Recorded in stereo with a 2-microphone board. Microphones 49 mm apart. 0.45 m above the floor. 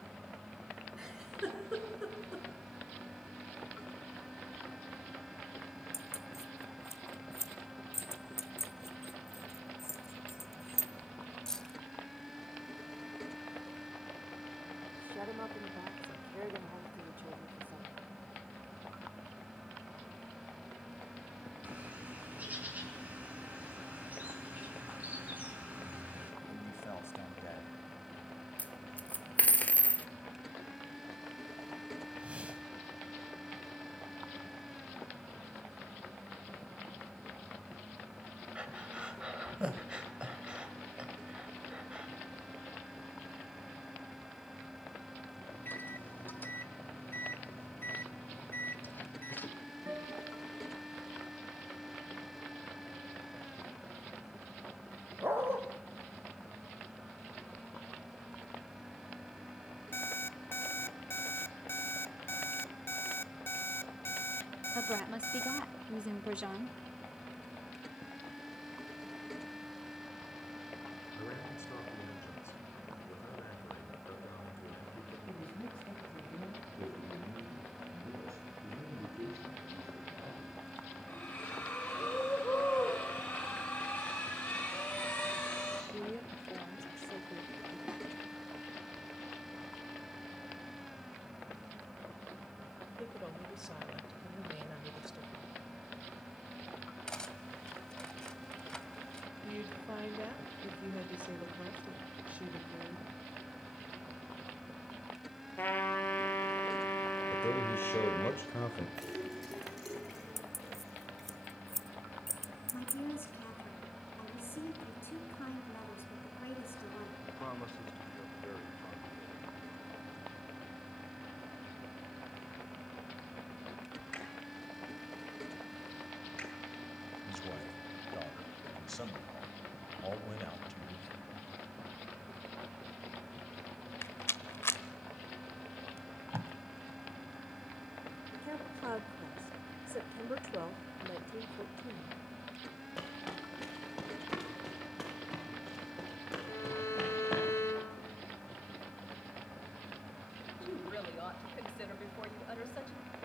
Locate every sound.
1.0 s a giggle: 15° right (ahead or behind), 5.5 m
5.9 s keys jangling: 70° left (ahead or behind), 2.0 m
11.5 s keys jangling: 15° left (ahead or behind), 0.6 m
14.9 s a woman speaking: 40° right (ahead or behind), 1.1 m
21.6 s a bird: 35° right (ahead or behind), 6 m
26.4 s a man speaking: 60° left (ahead or behind), 3 m
28.6 s a dropped coin: 35° left (ahead or behind), 0.8 m
32.1 s a whoosh: 25° right (ahead or behind), 2 m
38.5 s breathing: 20° right (ahead or behind), 2.5 m
45.5 s a microwave: 45° left (ahead or behind), 1.2 m
49.9 s a guitar: 45° right (ahead or behind), 4 m
55.2 s a dog barking: 50° right (ahead or behind), 4.5 m
59.9 s an alarm clock: 50° left (ahead or behind), 0.8 m
64.8 s a woman speaking: 20° right (ahead or behind), 0.7 m
71.2 s a man speaking: 65° left (ahead or behind), 5 m
75.3 s a woman speaking: 25° left (ahead or behind), 3.5 m
76.7 s a man speaking: 80° right, 7.5 m
81.1 s a splash: 35° left (ahead or behind), 8.5 m
85.9 s a woman speaking: 10° left (ahead or behind), 0.7 m
87.9 s a snare drum: 20° right (ahead or behind), 1.5 m
93.0 s a woman speaking: 10° right (ahead or behind), 1.7 m
97.1 s cutlery clinking: 15° left (ahead or behind), 1.7 m
99.4 s a woman speaking: 30° right (ahead or behind), 1.7 m
105.6 s a trumpet: 40° left (ahead or behind), 2 m
107.3 s a man speaking: 55° left (ahead or behind), 2 m
109.0 s a splash: centre (ahead or behind), 8.5 m
110.4 s keys jangling: 5° left (ahead or behind), 0.8 m
112.7 s a woman speaking: 55° left (ahead or behind), 4.5 m
117.2 s a man speaking: 20° left (ahead or behind), 1.4 m
124.0 s a crack: 20° left (ahead or behind), 8.5 m
127.3 s a man speaking: 5° left (ahead or behind), 2.5 m
134.0 s a rattle: 60° left (ahead or behind), 1.0 m
136.0 s tape being pulled: 65° right (ahead or behind), 1.1 m
138.4 s a woman speaking: 50° right (ahead or behind), 1.1 m
143.0 s footsteps: centre (ahead or behind), 6 m; by 147.4 s 10° right (ahead or behind), 8.5 m
146.5 s a violin: 70° left (ahead or behind), 2 m
150.6 s a woman speaking: 25° left (ahead or behind), 1.9 m